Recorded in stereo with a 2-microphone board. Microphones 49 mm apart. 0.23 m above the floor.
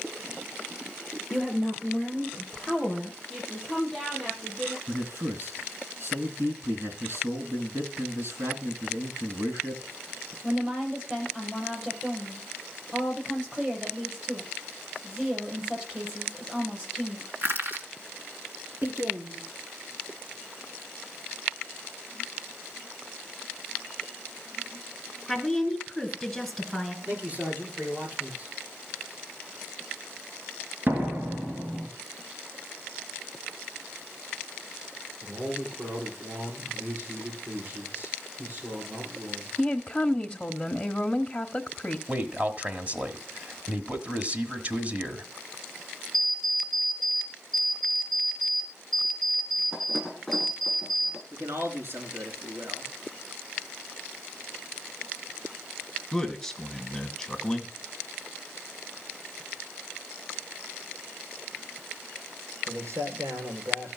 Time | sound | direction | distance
1.3 | a woman speaking | 15° right (ahead or behind) | 4 m
3.3 | a woman speaking | centre (ahead or behind) | 9 m
4.9 | a man speaking | 60° right (ahead or behind) | 2.5 m
10.4 | a woman speaking | 15° right (ahead or behind) | 6.5 m
17.4 | crushing | 50° right (ahead or behind) | 2.5 m
18.8 | a woman speaking | 35° right (ahead or behind) | 4 m
25.3 | a woman speaking | 5° right (ahead or behind) | 3.5 m
27.1 | a man speaking | 30° right (ahead or behind) | 5 m
30.9 | a door slam | 45° right (ahead or behind) | 3 m
35.2 | a man speaking | 30° right (ahead or behind) | 6 m
39.6 | a woman speaking | 20° left (ahead or behind) | 1.0 m
42.1 | a man speaking | 30° right (ahead or behind) | 1.4 m
46.1 | an alarm clock | centre (ahead or behind) | 6 m
51.3 | a man speaking | 55° right (ahead or behind) | 3.5 m
56.1 | a man speaking | 5° left (ahead or behind) | 2 m
62.7 | a man speaking | 75° right (ahead or behind) | 4 m